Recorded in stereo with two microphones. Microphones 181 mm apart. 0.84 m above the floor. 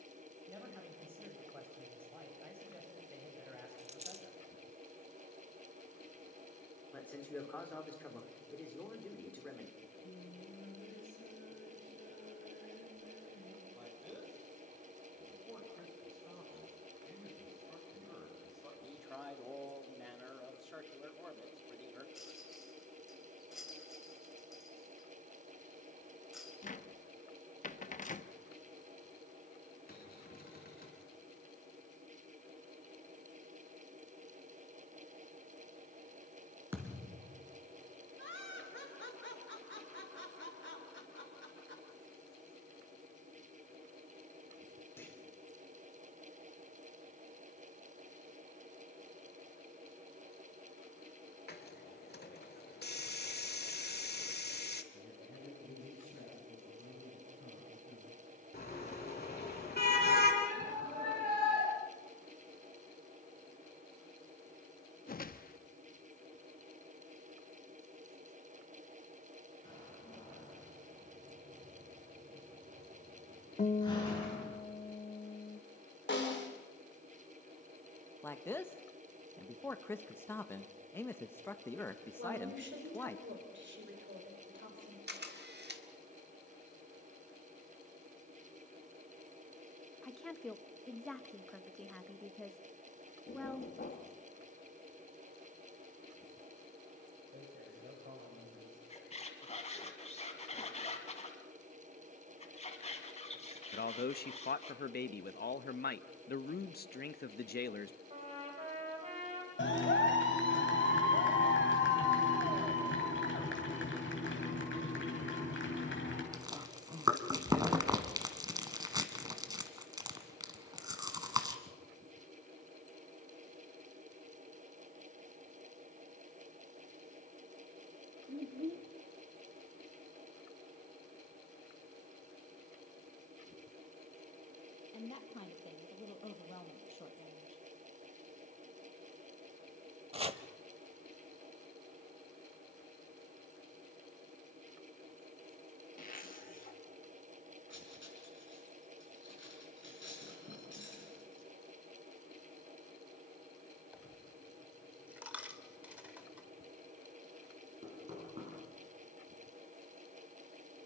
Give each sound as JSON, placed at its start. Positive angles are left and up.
{"t": 0.5, "sound": "a man speaking", "side_deg": -10, "distance_m": 4.0}
{"t": 3.8, "sound": "a dropped coin", "side_deg": -35, "distance_m": 0.7}
{"t": 6.9, "sound": "a man speaking", "side_deg": 10, "distance_m": 3.0}
{"t": 9.8, "sound": "singing", "side_deg": 80, "distance_m": 6.5}
{"t": 13.7, "sound": "a man speaking", "side_deg": -5, "distance_m": 5.0}
{"t": 18.8, "sound": "a man speaking", "side_deg": 0, "distance_m": 2.5}
{"t": 22.1, "sound": "a rattle", "side_deg": 0, "distance_m": 3.0}
{"t": 26.6, "sound": "a cupboard door", "side_deg": 40, "distance_m": 0.6}
{"t": 29.9, "sound": "a cupboard door", "side_deg": 50, "distance_m": 3.5}
{"t": 36.7, "sound": "a thud", "side_deg": -10, "distance_m": 2.5}
{"t": 38.2, "sound": "laughter", "side_deg": 75, "distance_m": 3.5}
{"t": 45.0, "sound": "a clunk", "side_deg": 10, "distance_m": 3.5}
{"t": 51.5, "sound": "a hiss", "side_deg": 55, "distance_m": 1.1}
{"t": 54.9, "sound": "a man speaking", "side_deg": 80, "distance_m": 8.0}
{"t": 58.5, "sound": "a car horn", "side_deg": 55, "distance_m": 4.0}
{"t": 60.4, "sound": "a shout", "side_deg": -45, "distance_m": 10.0}
{"t": 65.1, "sound": "a whoosh", "side_deg": 50, "distance_m": 0.6}
{"t": 69.7, "sound": "a door slam", "side_deg": 20, "distance_m": 8.5}
{"t": 73.6, "sound": "a guitar", "side_deg": 40, "distance_m": 0.7}
{"t": 76.1, "sound": "a snare drum", "side_deg": 70, "distance_m": 3.5}
{"t": 78.2, "sound": "a man speaking", "side_deg": 10, "distance_m": 0.8}
{"t": 82.2, "sound": "a woman speaking", "side_deg": -70, "distance_m": 4.0}
{"t": 85.1, "sound": "a camera shutter", "side_deg": -60, "distance_m": 1.6}
{"t": 90.0, "sound": "a woman speaking", "side_deg": 5, "distance_m": 0.9}
{"t": 93.3, "sound": "knocking", "side_deg": 60, "distance_m": 1.3}
{"t": 97.3, "sound": "a man speaking", "side_deg": -55, "distance_m": 4.0}
{"t": 98.9, "sound": "a squeak", "side_deg": 35, "distance_m": 1.9}
{"t": 103.7, "sound": "a man speaking", "side_deg": 55, "distance_m": 0.5}
{"t": 108.1, "sound": "a trumpet", "side_deg": -35, "distance_m": 5.0}
{"t": 109.6, "sound": "a clap", "side_deg": 85, "distance_m": 4.0}
{"t": 116.3, "sound": "chewing", "side_deg": -20, "distance_m": 1.4}
{"t": 121.7, "sound": "a thud", "side_deg": -45, "distance_m": 2.5}
{"t": 128.3, "sound": "a child speaking", "side_deg": -55, "distance_m": 1.2}
{"t": 134.9, "sound": "a woman speaking", "side_deg": 30, "distance_m": 1.0}
{"t": 140.1, "sound": "chopping", "side_deg": -30, "distance_m": 0.7}
{"t": 146.0, "sound": "a zipper", "side_deg": 45, "distance_m": 1.8}
{"t": 147.7, "sound": "cutlery clinking", "side_deg": -90, "distance_m": 5.5}
{"t": 153.9, "sound": "a dropped coin", "side_deg": -10, "distance_m": 1.3}
{"t": 157.8, "sound": "knocking", "side_deg": -35, "distance_m": 9.0}